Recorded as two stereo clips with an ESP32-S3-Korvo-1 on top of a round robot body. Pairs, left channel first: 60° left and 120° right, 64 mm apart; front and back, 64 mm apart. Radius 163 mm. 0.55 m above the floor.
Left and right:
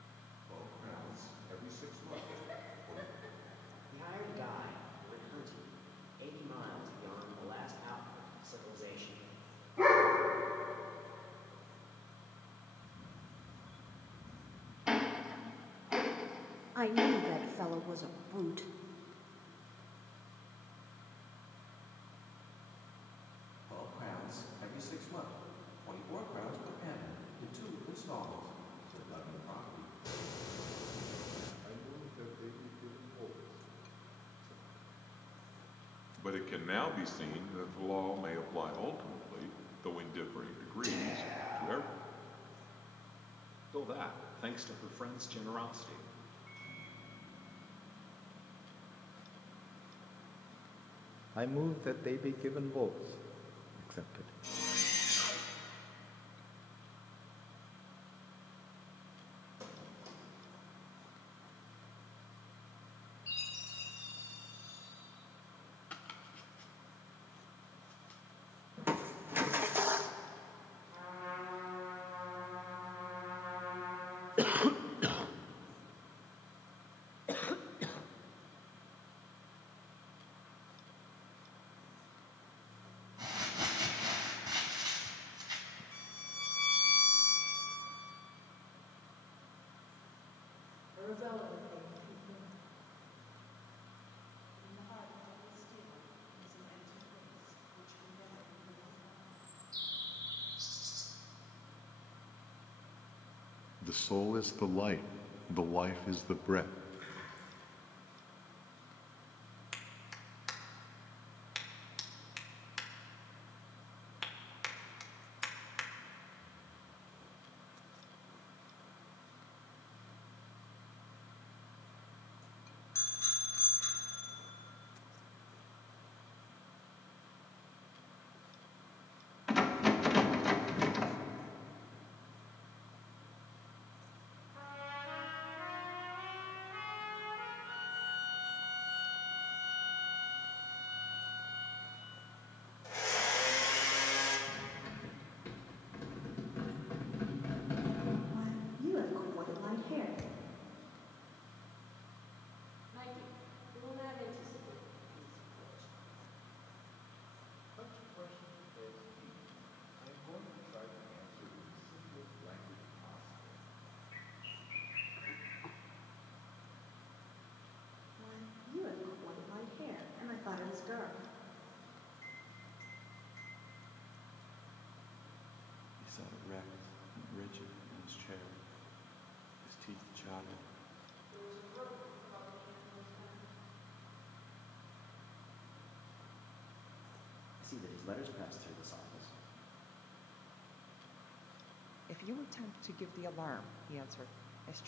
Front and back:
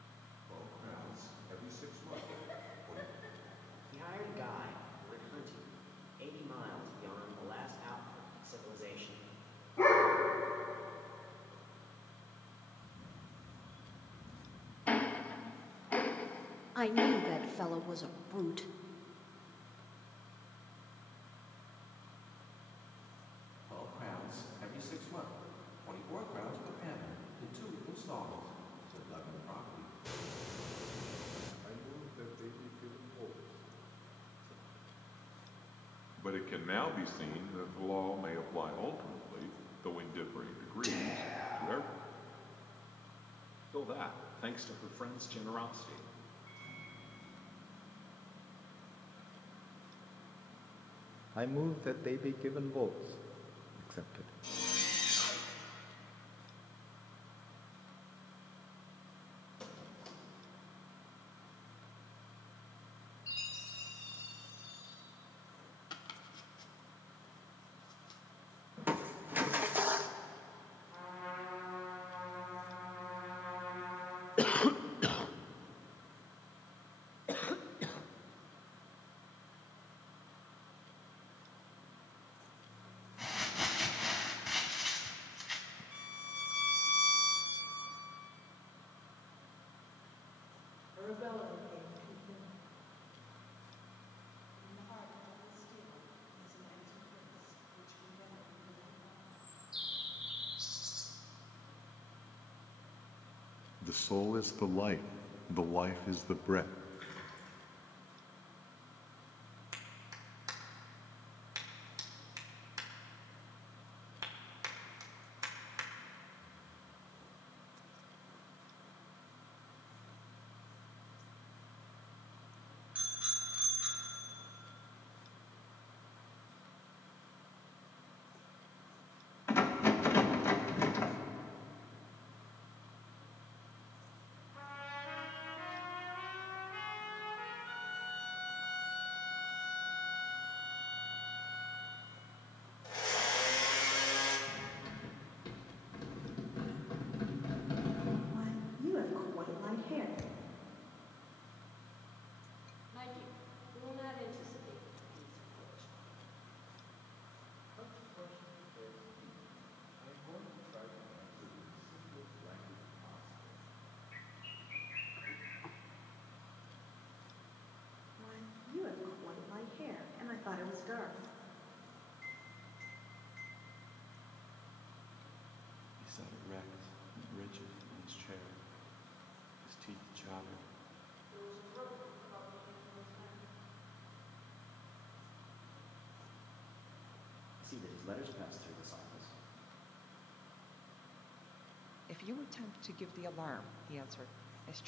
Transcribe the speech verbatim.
Well, crowns every six months. He hired a guide and went hunting, eighty miles beyond the last outpost of civilization. I knew that fellow was a brute. twelve crowns every six months. twenty-four crowns per panther in two installments. Said Duggan property. I knew that they would give orders. But it can now be seen that the law may apply ultimately, though in differing degrees, to everyone. Though that, thanks to her friend's generosity. I move that they be given votes. Accepted. Arabella became convinced. In the heart of Douglas Stable is an empty place which can never be filled. The soul is the light, the life is the breath. Hair. Nike, we will not anticipate these questions. Such questions as these, I am going to try to answer in the simplest language possible. Why, you have quite light hair, and I thought it was dark. He sat erect and rigid in his chair. His teeth chattered. There was a rope about the handler's neck. I see that his letters passed through this office. If you attempt to give the alarm, he answered, as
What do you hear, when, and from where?
0.5 s a man speaking: 160° right, 4 m; by 3.1 s 130° right, 3.5 m
2.1 s a giggle: 50° right, 3 m
3.9 s a man speaking: 125° right, 2.5 m
9.8 s a dog barking: 50° right, 5.5 m
12.8 s a camera shutter: 15° right, 2.5 m
14.9 s ticking: 45° right, 0.7 m
16.8 s a woman speaking: 80° right, 0.9 m
23.7 s a man speaking: 70° left, 3.5 m
30.0 s a hiss: 90° left, 0.6 m
31.6 s a man speaking: 115° right, 1.8 m
36.2 s a man speaking: 20° right, 1.3 m
40.8 s whispering: 85° right, 1.8 m
43.7 s a man speaking: 55° right, 1.4 m
46.5 s a microwave: 30° right, 4 m
51.4 s a man speaking: 145° right, 0.8 m
54.4 s a zipper: 20° left, 1.6 m
59.6 s a squeak: 75° right, 2.5 m
63.3 s a chime: 20° left, 6 m
65.9 s chopping: 10° right, 0.6 m
68.8 s crushing: 145° right, 0.9 m
70.9 s a trumpet: 80° right, 6 m
74.4 s a cough: 65° right, 0.8 m
77.3 s a cough: 35° left, 0.9 m
83.2 s crumpling: 90° right, 0.8 m
85.9 s a violin: 120° left, 4.5 m
91.0 s a woman speaking: 120° right, 3.5 m
94.6 s a woman speaking: 40° left, 5 m
99.2 s a bird: 100° right, 1.4 m
103.8 s a man speaking: 15° left, 0.7 m
106.9 s a splash: 70° right, 3.5 m
109.7 s a clap: 150° left, 1.5 m
116.4 s breathing: 160° left, 2.0 m
123.0 s a bicycle bell: 110° left, 2 m
129.5 s a rattle: 30° right, 1.2 m
134.5 s a trumpet: 70° right, 4 m
137.7 s a violin: 75° right, 0.7 m
142.8 s a blender: 15° left, 2 m
144.5 s cutlery clinking: 10° left, 1.6 m
148.3 s a woman speaking: 130° right, 3 m
150.2 s a thud: 25° right, 0.5 m
152.9 s a woman speaking: 75° right, 1.8 m
157.8 s a man speaking: 130° left, 4 m
164.1 s a bird: 60° left, 0.6 m
168.2 s a woman speaking: 120° right, 1.8 m
172.2 s a microwave: 90° left, 2.5 m
176.0 s a man speaking: 115° left, 1.4 m
181.3 s a woman speaking: 130° right, 5 m
187.6 s a man speaking: 120° left, 1.2 m
192.1 s a woman speaking: 75° left, 0.7 m